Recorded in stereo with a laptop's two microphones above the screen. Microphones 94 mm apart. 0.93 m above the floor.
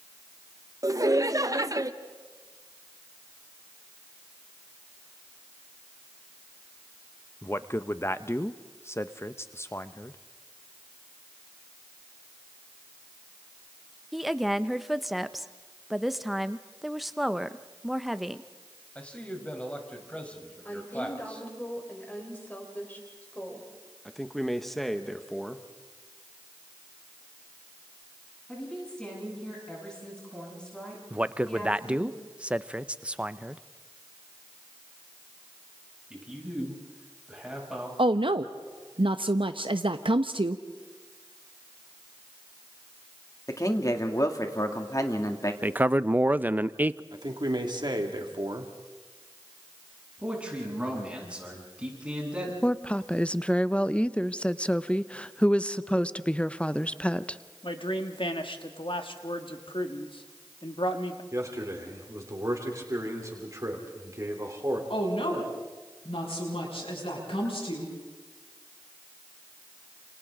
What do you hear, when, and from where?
0.8 s laughter: 35° right (ahead or behind), 0.9 m
7.4 s a man speaking: 30° left (ahead or behind), 0.7 m
14.1 s a woman speaking: centre (ahead or behind), 0.6 m
18.9 s a man speaking: 15° left (ahead or behind), 4.5 m
20.6 s a woman speaking: 20° left (ahead or behind), 4 m
24.1 s a man speaking: 5° left (ahead or behind), 0.8 m
28.5 s a woman speaking: 10° left (ahead or behind), 10 m
31.1 s a man speaking: 10° right (ahead or behind), 0.5 m
36.1 s a man speaking: 10° right (ahead or behind), 6.5 m
38.0 s a woman speaking: 65° right (ahead or behind), 0.6 m
43.5 s a man speaking: 40° left (ahead or behind), 2.5 m
45.6 s a man speaking: 20° right (ahead or behind), 0.5 m
47.1 s a man speaking: 50° right (ahead or behind), 2 m
50.2 s a man speaking: 10° right (ahead or behind), 8.5 m
52.6 s a woman speaking: 15° left (ahead or behind), 0.5 m
57.6 s a man speaking: 65° left (ahead or behind), 1.8 m
61.3 s a man speaking: 35° right (ahead or behind), 3.5 m
64.9 s a woman speaking: 80° left, 7 m